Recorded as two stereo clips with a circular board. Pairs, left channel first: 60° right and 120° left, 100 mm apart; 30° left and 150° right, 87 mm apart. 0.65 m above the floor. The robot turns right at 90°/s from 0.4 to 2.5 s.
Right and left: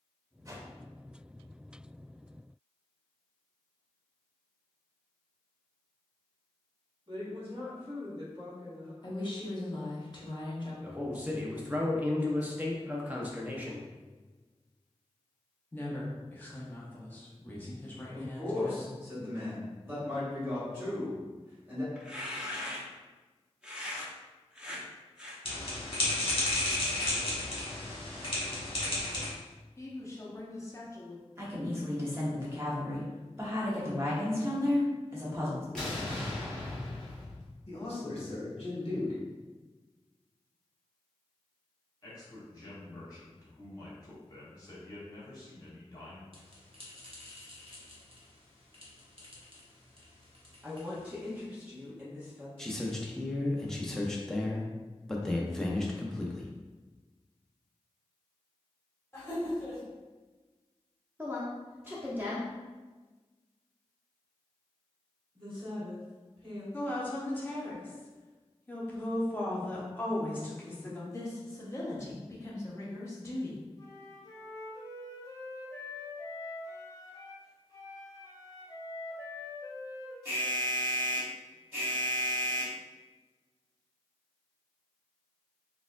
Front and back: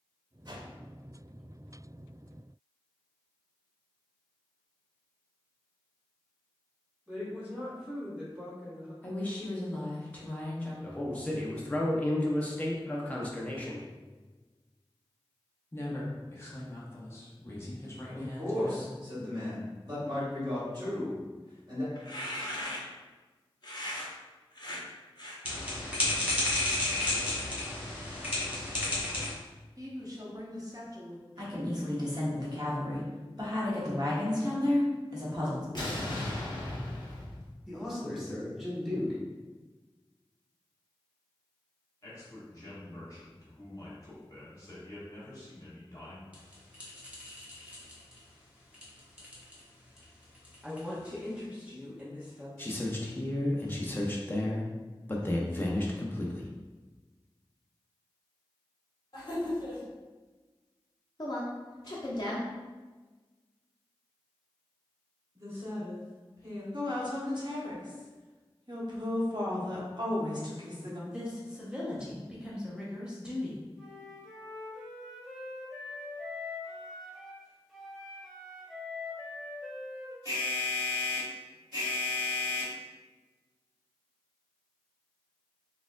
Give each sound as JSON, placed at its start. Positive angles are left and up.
{"t": 0.5, "sound": "a whoosh", "azimuth_deg": 175, "distance_m": 0.5}
{"t": 7.1, "sound": "a woman speaking", "azimuth_deg": 140, "distance_m": 1.8}
{"t": 9.0, "sound": "a woman speaking", "azimuth_deg": -40, "distance_m": 1.1}
{"t": 10.8, "sound": "a man speaking", "azimuth_deg": 70, "distance_m": 0.6}
{"t": 15.7, "sound": "a woman speaking", "azimuth_deg": 0, "distance_m": 0.9}
{"t": 18.1, "sound": "a man speaking", "azimuth_deg": -170, "distance_m": 1.9}
{"t": 21.9, "sound": "tearing paper", "azimuth_deg": 40, "distance_m": 0.8}
{"t": 25.4, "sound": "a bell", "azimuth_deg": -75, "distance_m": 1.5}
{"t": 29.8, "sound": "a woman speaking", "azimuth_deg": -110, "distance_m": 0.8}
{"t": 31.4, "sound": "a woman speaking", "azimuth_deg": 180, "distance_m": 1.0}
{"t": 35.8, "sound": "an explosion", "azimuth_deg": 25, "distance_m": 1.2}
{"t": 37.7, "sound": "a man speaking", "azimuth_deg": -60, "distance_m": 1.7}
{"t": 42.0, "sound": "a man speaking", "azimuth_deg": -15, "distance_m": 1.6}
{"t": 46.3, "sound": "a bell", "azimuth_deg": 135, "distance_m": 1.0}
{"t": 50.6, "sound": "a woman speaking", "azimuth_deg": 165, "distance_m": 1.0}
{"t": 52.6, "sound": "a man speaking", "azimuth_deg": 20, "distance_m": 0.6}
{"t": 59.1, "sound": "laughter", "azimuth_deg": 5, "distance_m": 1.9}
{"t": 61.2, "sound": "a woman speaking", "azimuth_deg": 55, "distance_m": 0.9}
{"t": 65.3, "sound": "a woman speaking", "azimuth_deg": 155, "distance_m": 1.8}
{"t": 66.7, "sound": "a woman speaking", "azimuth_deg": -130, "distance_m": 1.0}
{"t": 71.1, "sound": "a woman speaking", "azimuth_deg": -80, "distance_m": 1.0}
{"t": 73.8, "sound": "a flute", "azimuth_deg": -60, "distance_m": 0.9}
{"t": 80.2, "sound": "an alarm", "azimuth_deg": 180, "distance_m": 1.2}